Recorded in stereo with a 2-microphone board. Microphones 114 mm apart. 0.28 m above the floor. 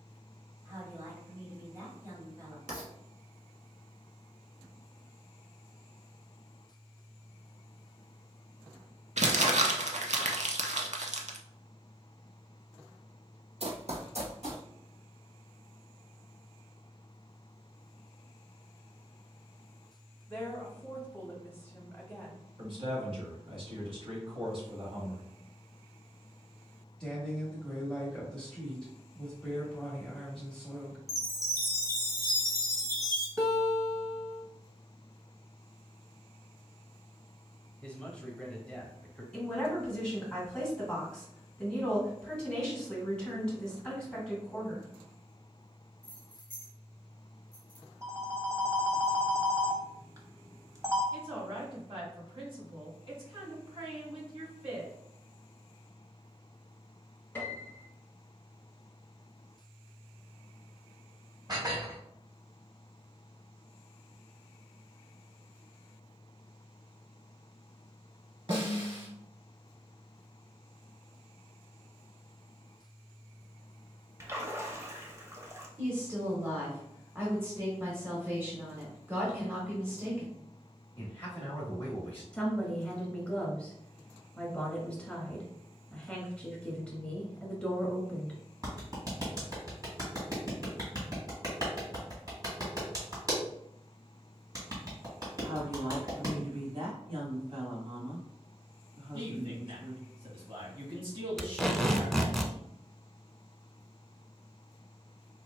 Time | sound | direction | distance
0.7 | a woman speaking | 25° right (ahead or behind) | 1.8 m
2.7 | writing | 75° right (ahead or behind) | 1.3 m
9.2 | crumpling | 80° right | 0.5 m
13.6 | running footsteps | 65° right (ahead or behind) | 0.5 m
20.3 | a woman speaking | 10° left (ahead or behind) | 1.0 m
22.6 | a man speaking | 50° right (ahead or behind) | 1.6 m
27.0 | a woman speaking | 5° left (ahead or behind) | 1.0 m
31.1 | a chime | 30° right (ahead or behind) | 0.9 m
33.4 | a guitar | 25° right (ahead or behind) | 1.0 m
37.8 | a man speaking | 10° left (ahead or behind) | 1.0 m
39.3 | a woman speaking | 5° left (ahead or behind) | 1.7 m
46.0 | keys jangling | 35° right (ahead or behind) | 1.4 m
48.0 | a phone ringing | 25° right (ahead or behind) | 0.8 m
51.1 | a woman speaking | 50° right (ahead or behind) | 2 m
57.4 | a piano | 20° left (ahead or behind) | 1.0 m
61.5 | dishes clattering | 35° right (ahead or behind) | 0.9 m
68.5 | a snare drum | 45° right (ahead or behind) | 1.4 m
74.2 | a splash | 25° right (ahead or behind) | 0.7 m
75.8 | a woman speaking | 20° right (ahead or behind) | 1.0 m
81.0 | a man speaking | 15° left (ahead or behind) | 0.9 m
82.3 | a woman speaking | 10° left (ahead or behind) | 1.1 m
88.6 | a clap | 30° right (ahead or behind) | 1.6 m
95.4 | a woman speaking | 50° right (ahead or behind) | 1.8 m
99.1 | a man speaking | 45° right (ahead or behind) | 1.9 m
101.4 | tape being pulled | centre (ahead or behind) | 0.5 m